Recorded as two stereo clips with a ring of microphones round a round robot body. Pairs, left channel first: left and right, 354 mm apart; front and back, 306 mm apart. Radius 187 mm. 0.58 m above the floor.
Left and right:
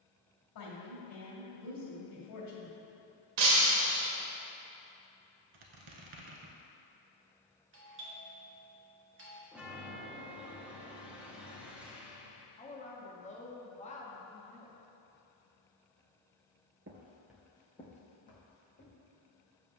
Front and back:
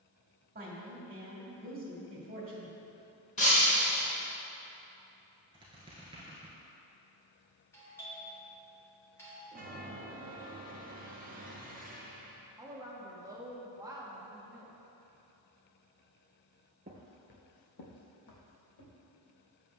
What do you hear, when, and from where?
0.6 s a woman speaking: 120° left, 1.8 m
3.4 s breaking glass: 70° right, 1.1 m
5.5 s a squeak: 105° right, 0.8 m
7.7 s a doorbell: 75° right, 1.6 m
9.5 s a chime: 175° right, 0.8 m
12.6 s a woman speaking: 120° left, 1.1 m
16.9 s footsteps: 130° right, 0.6 m; by 18.9 s 25° left, 2.5 m